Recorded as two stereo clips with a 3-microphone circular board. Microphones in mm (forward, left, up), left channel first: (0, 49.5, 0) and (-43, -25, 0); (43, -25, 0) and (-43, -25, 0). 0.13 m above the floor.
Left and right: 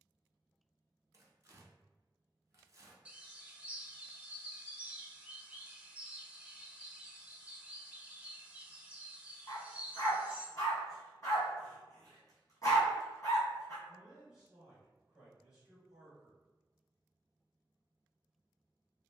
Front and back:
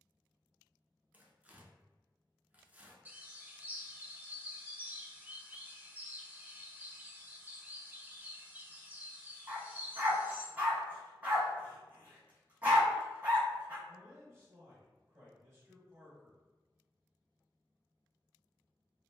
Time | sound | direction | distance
1.1 | tearing paper | 120° right | 0.5 m
3.0 | a bird | 160° right | 0.6 m
9.5 | a dog barking | 110° left | 1.4 m
13.9 | a man speaking | 165° left | 1.9 m